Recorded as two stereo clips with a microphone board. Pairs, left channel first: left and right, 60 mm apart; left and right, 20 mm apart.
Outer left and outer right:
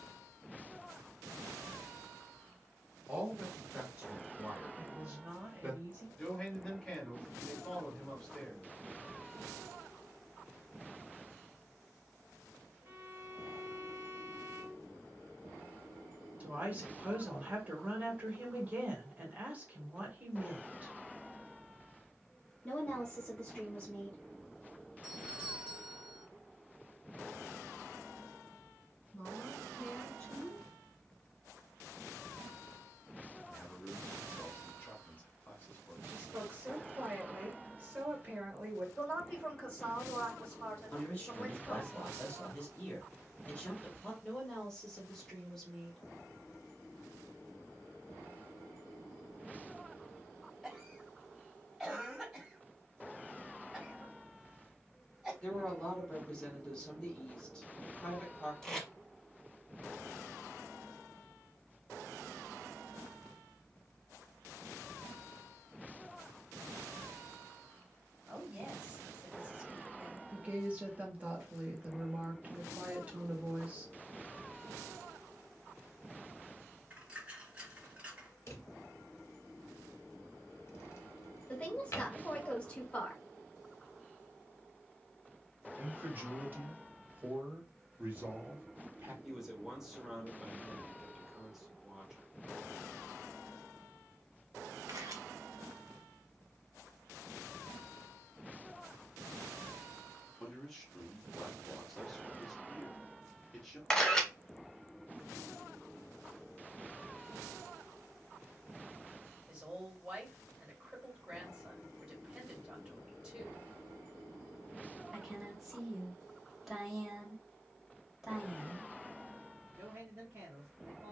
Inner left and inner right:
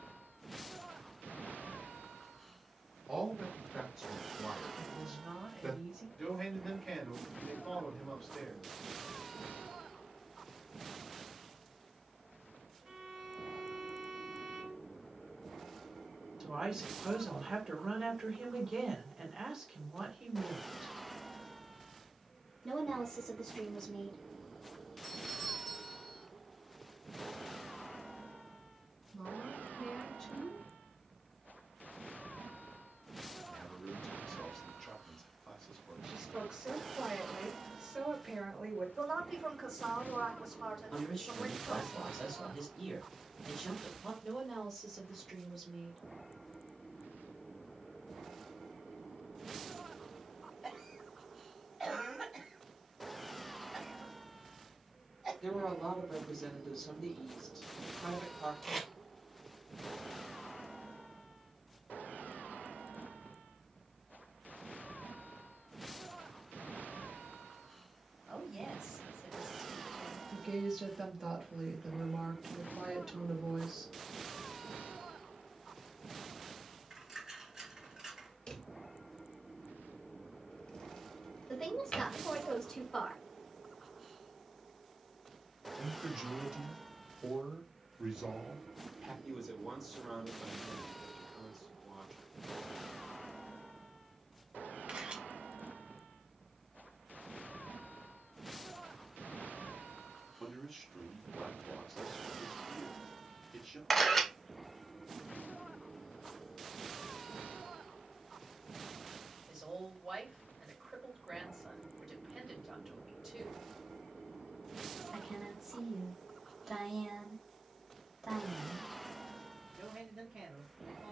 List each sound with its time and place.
3.1 s a man speaking: 25° right (ahead or behind), 1.8 m
4.8 s a woman speaking: 30° right (ahead or behind), 1.1 m
6.2 s a man speaking: 10° left (ahead or behind), 1.5 m
12.8 s a violin: 40° right (ahead or behind), 1.0 m
16.4 s a woman speaking: 30° right (ahead or behind), 1.2 m
22.6 s a woman speaking: 20° left (ahead or behind), 1.1 m
25.0 s a doorbell: 15° right (ahead or behind), 1.3 m
29.1 s a woman speaking: 25° left (ahead or behind), 1.9 m
33.5 s a man speaking: 30° left (ahead or behind), 1.0 m
36.0 s a woman speaking: 30° right (ahead or behind), 1.3 m
39.0 s a woman speaking: 15° left (ahead or behind), 1.7 m
40.9 s a man speaking: 25° left (ahead or behind), 1.9 m
44.2 s a woman speaking: 10° left (ahead or behind), 0.9 m
50.6 s a cough: 5° right (ahead or behind), 1.7 m
55.4 s a woman speaking: 15° left (ahead or behind), 1.3 m
58.6 s tape being pulled: 10° left (ahead or behind), 1.1 m
68.3 s a woman speaking: 20° right (ahead or behind), 1.8 m
70.3 s a woman speaking: 25° right (ahead or behind), 0.9 m
76.9 s a dropped coin: 20° right (ahead or behind), 1.6 m
78.5 s a drawer: 50° left (ahead or behind), 0.7 m
81.5 s a woman speaking: 20° left (ahead or behind), 0.9 m
85.8 s a man speaking: 30° right (ahead or behind), 1.1 m
89.2 s a man speaking: 5° right (ahead or behind), 1.0 m
94.9 s a camera shutter: 65° right (ahead or behind), 0.6 m
100.4 s a man speaking: 5° left (ahead or behind), 0.8 m
103.9 s a camera shutter: 10° left (ahead or behind), 0.6 m
109.5 s a woman speaking: 15° right (ahead or behind), 1.8 m
115.1 s a woman speaking: 5° right (ahead or behind), 1.3 m
119.8 s a man speaking: 30° right (ahead or behind), 1.1 m